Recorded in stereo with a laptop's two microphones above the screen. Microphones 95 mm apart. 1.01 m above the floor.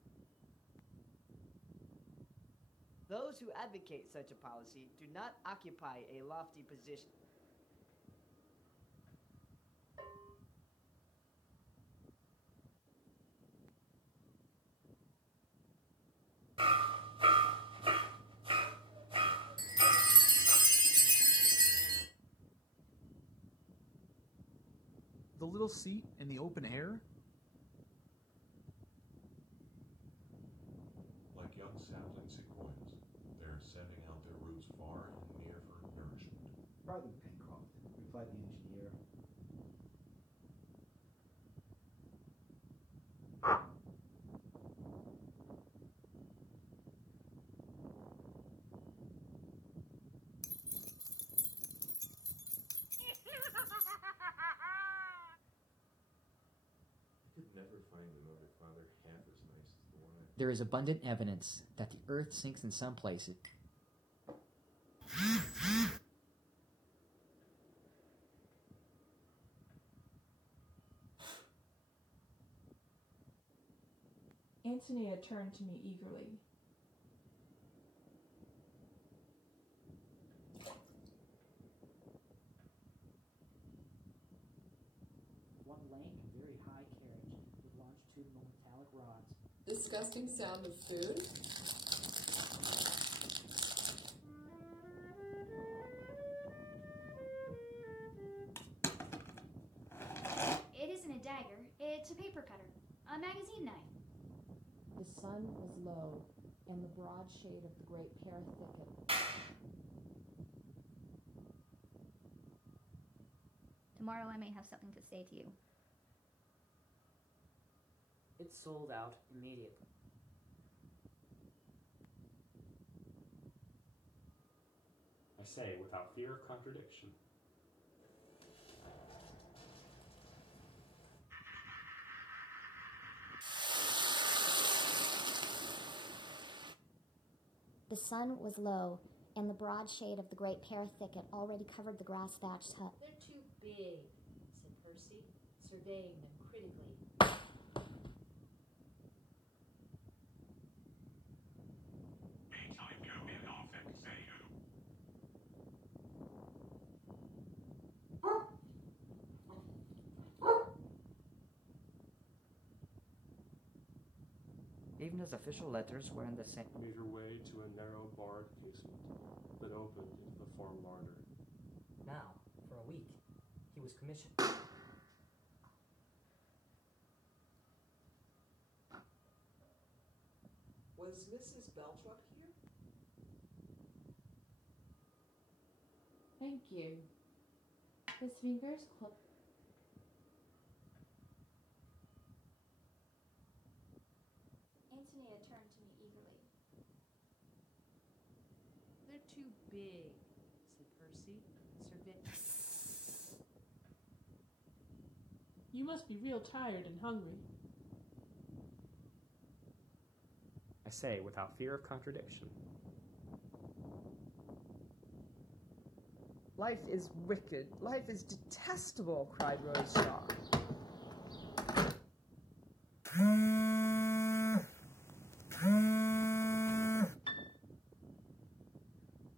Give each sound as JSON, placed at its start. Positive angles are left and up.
{"t": 3.1, "sound": "a man speaking", "side_deg": 5, "distance_m": 1.4}
{"t": 10.0, "sound": "a bell", "side_deg": -50, "distance_m": 3.0}
{"t": 16.6, "sound": "hammering", "side_deg": -70, "distance_m": 1.6}
{"t": 19.6, "sound": "a chime", "side_deg": -50, "distance_m": 3.0}
{"t": 25.4, "sound": "a man speaking", "side_deg": 35, "distance_m": 0.7}
{"t": 31.3, "sound": "a man speaking", "side_deg": -85, "distance_m": 4.5}
{"t": 36.9, "sound": "a man speaking", "side_deg": 5, "distance_m": 2.0}
{"t": 43.4, "sound": "a whoosh", "side_deg": 30, "distance_m": 0.7}
{"t": 50.4, "sound": "keys jangling", "side_deg": 40, "distance_m": 0.5}
{"t": 53.0, "sound": "laughter", "side_deg": -25, "distance_m": 0.5}
{"t": 57.2, "sound": "a man speaking", "side_deg": -65, "distance_m": 2.5}
{"t": 60.4, "sound": "a man speaking", "side_deg": -55, "distance_m": 0.6}
{"t": 63.4, "sound": "tapping", "side_deg": -40, "distance_m": 1.4}
{"t": 65.0, "sound": "a phone buzzing", "side_deg": -5, "distance_m": 0.7}
{"t": 71.2, "sound": "breathing", "side_deg": -60, "distance_m": 1.7}
{"t": 74.6, "sound": "a woman speaking", "side_deg": 65, "distance_m": 1.7}
{"t": 80.5, "sound": "a splash", "side_deg": 60, "distance_m": 3.0}
{"t": 85.7, "sound": "a man speaking", "side_deg": -70, "distance_m": 1.9}
{"t": 89.7, "sound": "crumpling", "side_deg": -55, "distance_m": 1.5}
{"t": 94.2, "sound": "a flute", "side_deg": -10, "distance_m": 3.5}
{"t": 98.6, "sound": "crushing", "side_deg": 25, "distance_m": 1.1}
{"t": 100.7, "sound": "a woman speaking", "side_deg": -5, "distance_m": 2.0}
{"t": 105.0, "sound": "a woman speaking", "side_deg": -55, "distance_m": 0.9}
{"t": 109.1, "sound": "a clap", "side_deg": -80, "distance_m": 4.5}
{"t": 114.0, "sound": "a woman speaking", "side_deg": -15, "distance_m": 0.7}
{"t": 118.4, "sound": "a man speaking", "side_deg": -30, "distance_m": 2.5}
{"t": 125.4, "sound": "a man speaking", "side_deg": 70, "distance_m": 2.5}
{"t": 128.0, "sound": "an explosion", "side_deg": 90, "distance_m": 3.5}
{"t": 131.3, "sound": "laughter", "side_deg": -25, "distance_m": 2.0}
{"t": 133.4, "sound": "frying", "side_deg": -55, "distance_m": 0.8}
{"t": 137.9, "sound": "a woman speaking", "side_deg": 55, "distance_m": 0.7}
{"t": 143.0, "sound": "a woman speaking", "side_deg": -80, "distance_m": 4.0}
{"t": 147.2, "sound": "a door slam", "side_deg": 60, "distance_m": 0.6}
{"t": 152.5, "sound": "whispering", "side_deg": 20, "distance_m": 1.5}
{"t": 158.2, "sound": "a dog barking", "side_deg": -85, "distance_m": 4.5}
{"t": 165.0, "sound": "a man speaking", "side_deg": -15, "distance_m": 1.3}
{"t": 166.7, "sound": "a man speaking", "side_deg": 50, "distance_m": 2.0}
{"t": 172.1, "sound": "a man speaking", "side_deg": 10, "distance_m": 3.5}
{"t": 174.4, "sound": "a pop", "side_deg": -40, "distance_m": 0.6}
{"t": 181.0, "sound": "a woman speaking", "side_deg": -70, "distance_m": 4.0}
{"t": 186.4, "sound": "a woman speaking", "side_deg": 85, "distance_m": 1.4}
{"t": 188.1, "sound": "a snare drum", "side_deg": -15, "distance_m": 2.0}
{"t": 194.9, "sound": "a woman speaking", "side_deg": -45, "distance_m": 2.5}
{"t": 199.1, "sound": "a woman speaking", "side_deg": 5, "distance_m": 0.9}
{"t": 202.2, "sound": "a hiss", "side_deg": -10, "distance_m": 2.0}
{"t": 205.7, "sound": "a woman speaking", "side_deg": 60, "distance_m": 1.4}
{"t": 210.8, "sound": "a man speaking", "side_deg": -35, "distance_m": 0.5}
{"t": 216.6, "sound": "a woman speaking", "side_deg": 35, "distance_m": 0.9}
{"t": 219.4, "sound": "a bird", "side_deg": 45, "distance_m": 1.1}
{"t": 223.1, "sound": "a phone buzzing", "side_deg": 25, "distance_m": 0.5}
{"t": 227.3, "sound": "a piano", "side_deg": 65, "distance_m": 0.7}